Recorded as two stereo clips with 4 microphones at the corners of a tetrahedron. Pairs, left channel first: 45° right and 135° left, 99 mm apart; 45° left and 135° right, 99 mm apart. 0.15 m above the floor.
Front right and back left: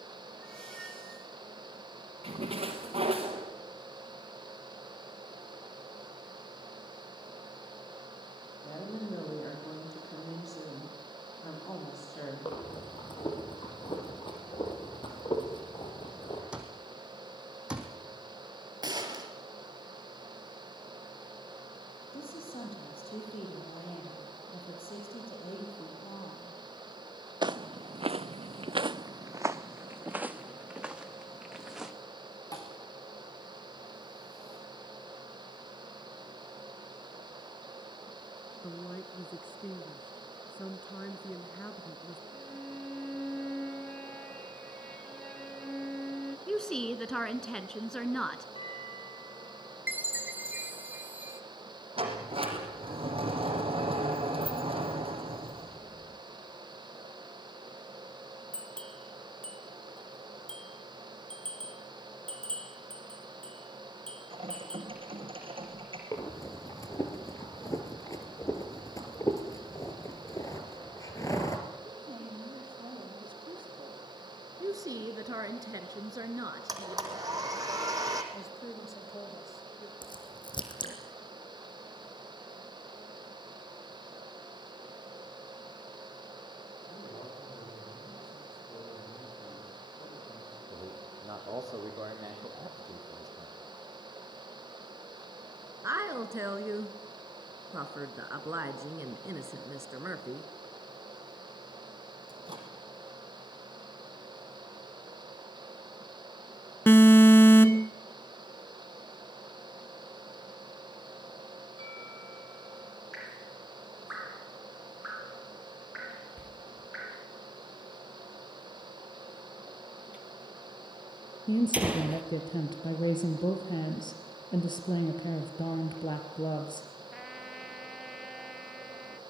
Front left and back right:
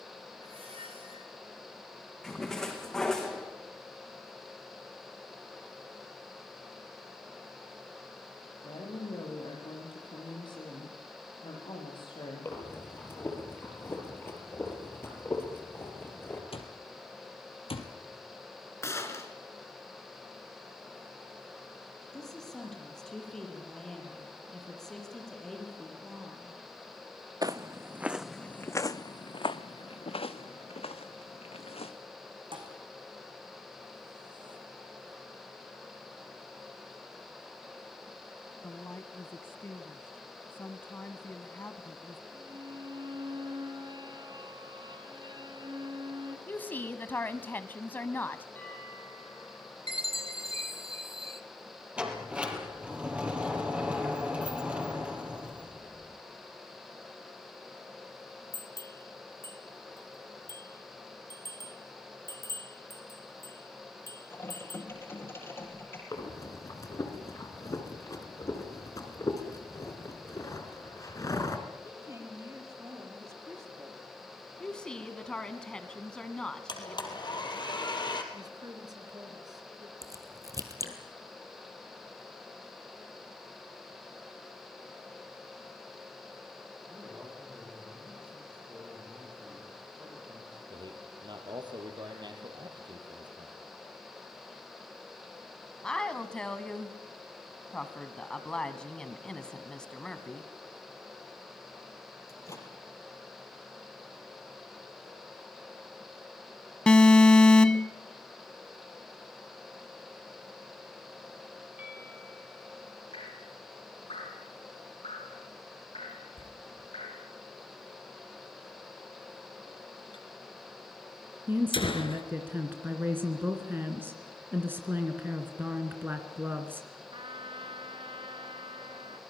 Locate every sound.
0.4 s a squeak: 125° right, 5 m
2.2 s a splash: 130° left, 4 m
8.6 s a woman speaking: 10° left, 7 m
12.4 s breathing: 20° right, 5 m
16.5 s an alarm clock: 55° left, 3 m
18.8 s a gunshot: 100° left, 2.5 m
22.1 s a woman speaking: 40° right, 5.5 m
27.4 s footsteps: 175° left, 0.8 m; by 31.9 s 50° left, 2 m
32.5 s a thud: 100° right, 4.5 m
38.6 s a woman speaking: straight ahead, 1.1 m
42.3 s a violin: 115° right, 2.0 m
46.5 s a woman speaking: 25° left, 1.1 m
48.5 s a bell: 25° right, 5.5 m
49.9 s a chime: 155° right, 1.2 m
52.0 s a sliding door: 150° left, 4 m
58.5 s a bell: 25° left, 1.5 m
64.3 s typing on a keyboard: 110° left, 4 m
66.1 s breathing: straight ahead, 3 m
71.8 s a woman speaking: 165° left, 5.5 m
74.6 s a woman speaking: 120° left, 2.0 m
76.7 s a blender: 85° left, 3 m
78.3 s a man speaking: 95° right, 2.5 m
80.0 s a crack: 80° right, 2 m
86.9 s a man speaking: 65° right, 9.5 m
90.7 s a man speaking: 175° right, 4 m
95.8 s a woman speaking: 115° left, 1.7 m
102.3 s a microwave: 105° left, 4 m
106.9 s an alarm: 25° right, 0.7 m
111.8 s a bell: 150° left, 3 m
113.1 s dripping: 45° left, 8.5 m
116.4 s a door slam: 60° left, 2 m
121.5 s a woman speaking: 70° right, 2 m
127.1 s a trumpet: 140° right, 1.1 m